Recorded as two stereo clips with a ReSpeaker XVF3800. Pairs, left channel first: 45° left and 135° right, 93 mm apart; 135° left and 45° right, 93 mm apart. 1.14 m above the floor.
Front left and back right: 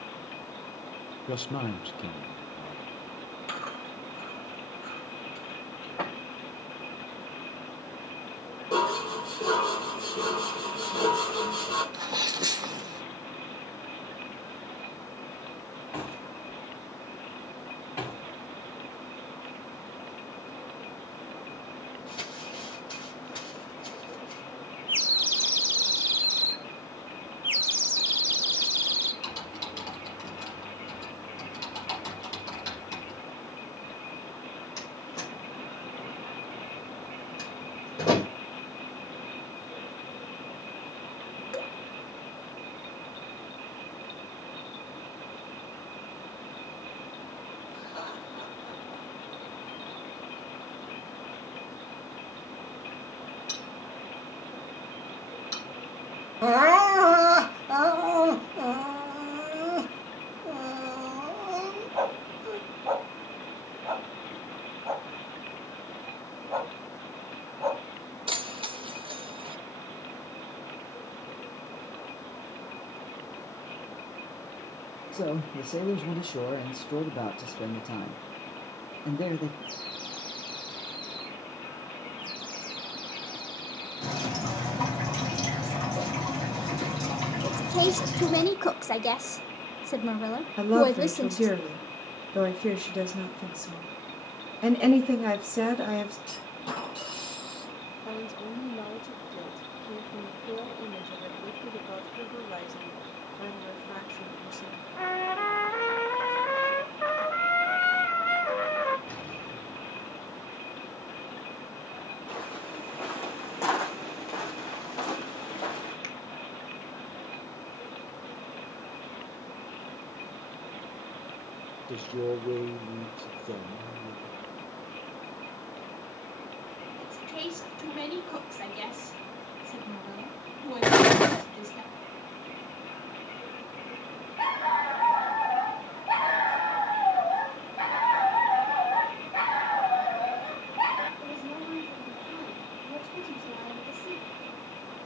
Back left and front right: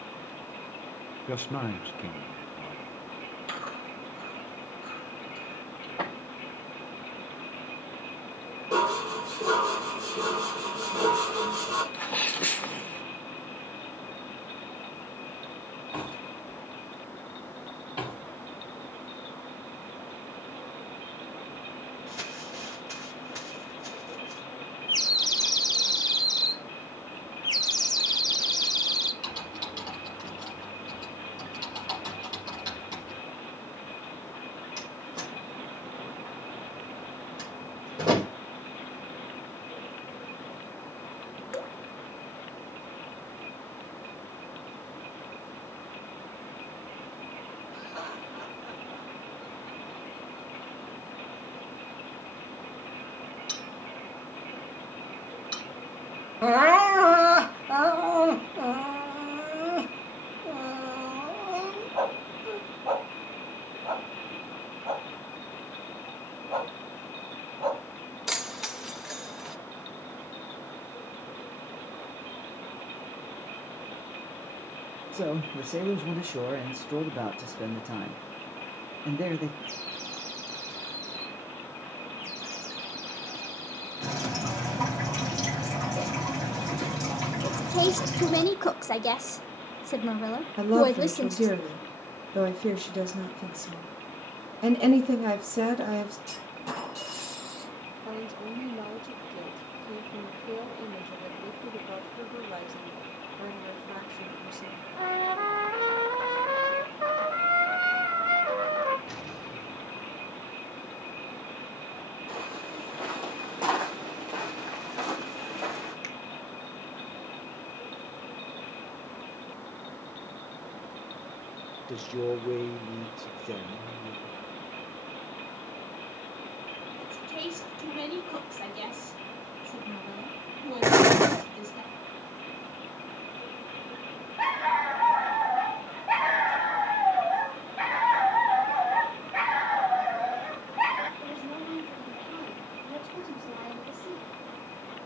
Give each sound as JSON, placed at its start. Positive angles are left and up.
{"t": 1.3, "sound": "a man speaking", "azimuth_deg": 65, "distance_m": 0.6}
{"t": 3.5, "sound": "chewing", "azimuth_deg": -15, "distance_m": 4.5}
{"t": 8.7, "sound": "dishes clattering", "azimuth_deg": 0, "distance_m": 3.0}
{"t": 11.9, "sound": "a sneeze", "azimuth_deg": -160, "distance_m": 1.0}
{"t": 15.9, "sound": "a door slam", "azimuth_deg": -15, "distance_m": 6.0}
{"t": 22.1, "sound": "crumpling", "azimuth_deg": 10, "distance_m": 4.0}
{"t": 24.9, "sound": "a bird", "azimuth_deg": 165, "distance_m": 0.8}
{"t": 29.2, "sound": "typing on a keyboard", "azimuth_deg": -10, "distance_m": 4.5}
{"t": 34.8, "sound": "a door slam", "azimuth_deg": -5, "distance_m": 4.5}
{"t": 41.5, "sound": "dripping", "azimuth_deg": 75, "distance_m": 0.9}
{"t": 47.7, "sound": "laughter", "azimuth_deg": 10, "distance_m": 4.5}
{"t": 53.5, "sound": "a bell", "azimuth_deg": -10, "distance_m": 5.0}
{"t": 56.4, "sound": "crying", "azimuth_deg": -100, "distance_m": 0.8}
{"t": 61.9, "sound": "a dog barking", "azimuth_deg": -85, "distance_m": 2.0}
{"t": 68.3, "sound": "keys jangling", "azimuth_deg": -130, "distance_m": 0.6}
{"t": 75.1, "sound": "a man speaking", "azimuth_deg": 20, "distance_m": 0.8}
{"t": 79.6, "sound": "a bird", "azimuth_deg": 15, "distance_m": 2.5}
{"t": 84.0, "sound": "dripping", "azimuth_deg": 0, "distance_m": 4.5}
{"t": 87.4, "sound": "a woman speaking", "azimuth_deg": 90, "distance_m": 0.7}
{"t": 90.6, "sound": "a woman speaking", "azimuth_deg": -60, "distance_m": 2.5}
{"t": 96.3, "sound": "a clunk", "azimuth_deg": 10, "distance_m": 6.0}
{"t": 98.0, "sound": "a woman speaking", "azimuth_deg": -5, "distance_m": 1.3}
{"t": 105.0, "sound": "a trumpet", "azimuth_deg": -15, "distance_m": 0.8}
{"t": 109.1, "sound": "an explosion", "azimuth_deg": 25, "distance_m": 0.7}
{"t": 112.3, "sound": "footsteps", "azimuth_deg": -30, "distance_m": 4.5}
{"t": 116.0, "sound": "a finger snap", "azimuth_deg": 85, "distance_m": 1.3}
{"t": 121.9, "sound": "a man speaking", "azimuth_deg": -135, "distance_m": 0.9}
{"t": 127.0, "sound": "a woman speaking", "azimuth_deg": -35, "distance_m": 4.0}
{"t": 130.8, "sound": "an explosion", "azimuth_deg": -20, "distance_m": 0.8}
{"t": 134.4, "sound": "a dog barking", "azimuth_deg": 35, "distance_m": 1.5}
{"t": 141.2, "sound": "a woman speaking", "azimuth_deg": -10, "distance_m": 3.5}